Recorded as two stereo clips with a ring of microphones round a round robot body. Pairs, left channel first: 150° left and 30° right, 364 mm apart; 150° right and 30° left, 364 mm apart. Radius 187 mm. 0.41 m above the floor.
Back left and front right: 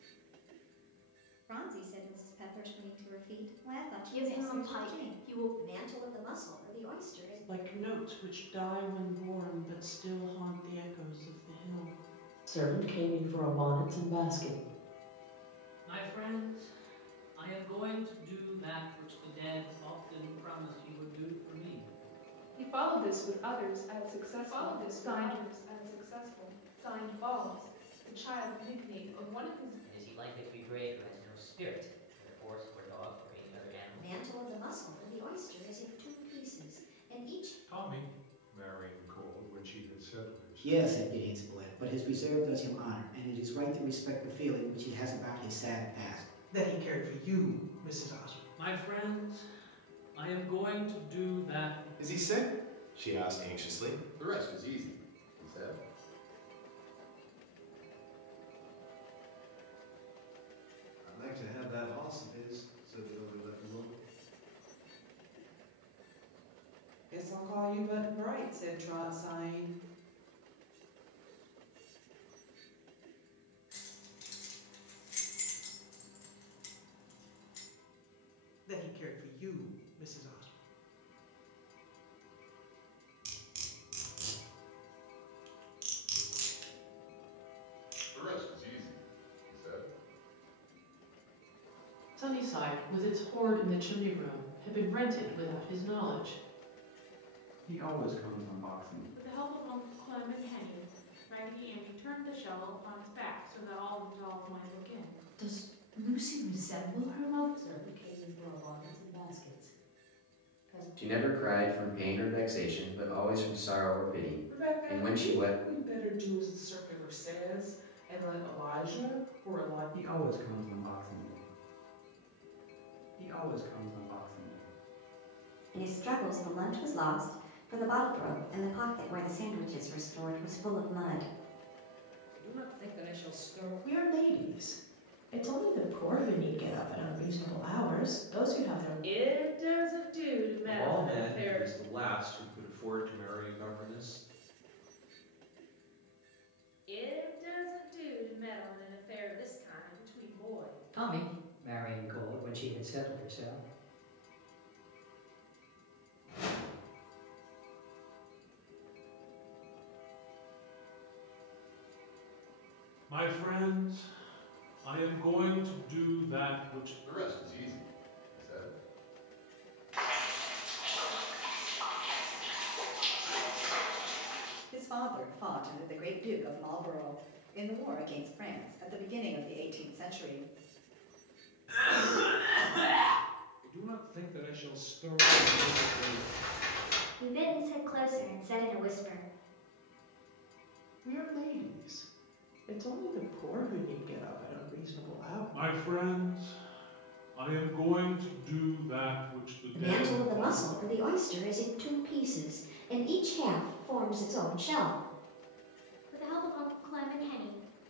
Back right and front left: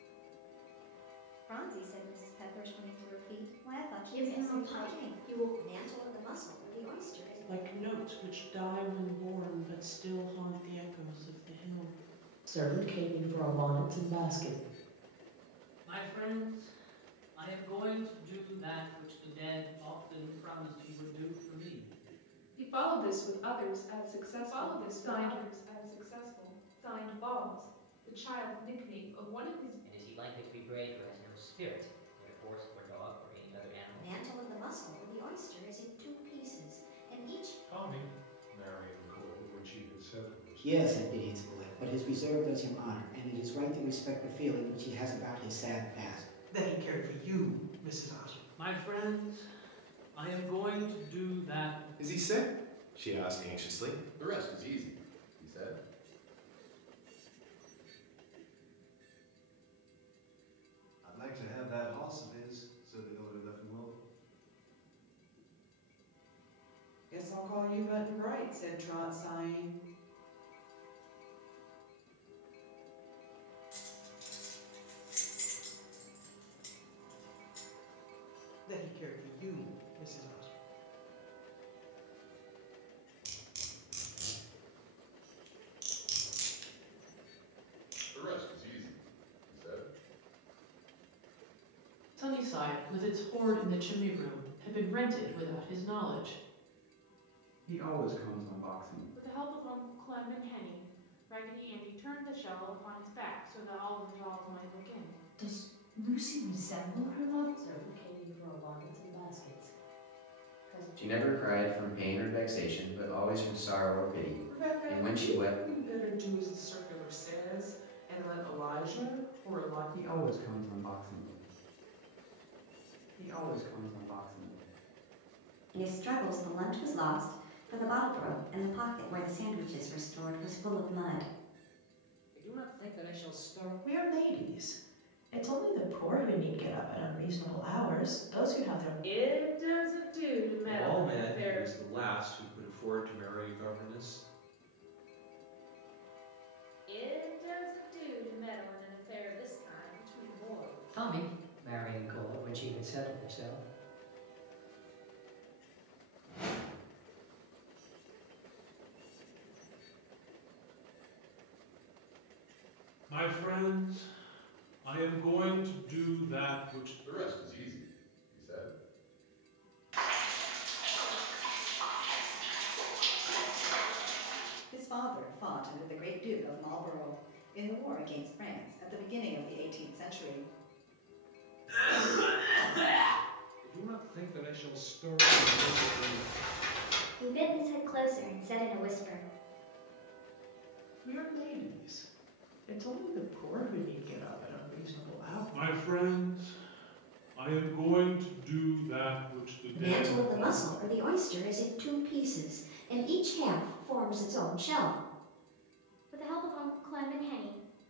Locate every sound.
1.5 s a woman speaking: 70° right, 0.9 m
4.1 s a woman speaking: 155° left, 1.0 m
5.6 s a woman speaking: 20° left, 2.0 m
7.5 s a woman speaking: 80° left, 1.1 m
12.5 s a woman speaking: 85° left, 1.3 m
15.8 s a man speaking: 5° left, 1.6 m
22.6 s a woman speaking: 115° right, 1.3 m
24.4 s a woman speaking: 140° left, 1.6 m
29.9 s a man speaking: 30° right, 1.5 m
33.9 s a woman speaking: 105° left, 1.5 m
37.7 s a man speaking: 160° left, 1.9 m
40.6 s a man speaking: 25° right, 1.0 m
46.5 s a woman speaking: 15° left, 1.6 m
48.6 s a man speaking: 130° left, 0.9 m
52.0 s a man speaking: 25° right, 1.1 m
54.2 s a man speaking: 30° left, 1.0 m
61.0 s a man speaking: 5° left, 1.9 m
67.1 s a woman speaking: 90° right, 1.0 m
73.7 s keys jangling: 160° left, 1.2 m
78.7 s a woman speaking: 140° left, 0.9 m
83.2 s cutlery clinking: 20° right, 0.7 m
88.1 s a man speaking: 130° left, 1.9 m
92.2 s a woman speaking: straight ahead, 1.8 m
97.7 s a man speaking: 10° left, 1.8 m
99.2 s a woman speaking: 135° left, 0.9 m
105.4 s a woman speaking: 165° right, 1.4 m
107.6 s a woman speaking: 165° left, 1.9 m
111.0 s a man speaking: 165° right, 1.6 m
114.5 s a woman speaking: 35° left, 1.9 m
119.9 s a man speaking: 75° right, 1.2 m
123.2 s a man speaking: 110° left, 1.2 m
125.7 s a woman speaking: 70° left, 1.5 m
132.3 s a man speaking: 80° right, 0.9 m
133.8 s a woman speaking: 135° right, 1.5 m
139.0 s a woman speaking: 75° right, 1.1 m
140.7 s a man speaking: 35° left, 0.8 m
146.9 s a woman speaking: 145° left, 0.9 m
150.9 s a man speaking: 20° left, 1.1 m
156.3 s a whoosh: 120° left, 0.7 m
163.1 s a man speaking: 100° right, 1.2 m
167.1 s a man speaking: 130° left, 2 m
169.9 s dripping: 55° left, 0.5 m
174.7 s a woman speaking: 105° right, 1.1 m
181.7 s a cough: 110° right, 1.5 m
183.6 s a man speaking: 10° left, 0.8 m
185.2 s a crack: 155° left, 1.4 m
187.2 s a woman speaking: 20° right, 1.5 m
191.1 s a woman speaking: 135° right, 1.0 m
195.5 s a man speaking: 30° left, 0.8 m
199.7 s a woman speaking: 60° left, 1.0 m
206.1 s a woman speaking: 125° left, 0.9 m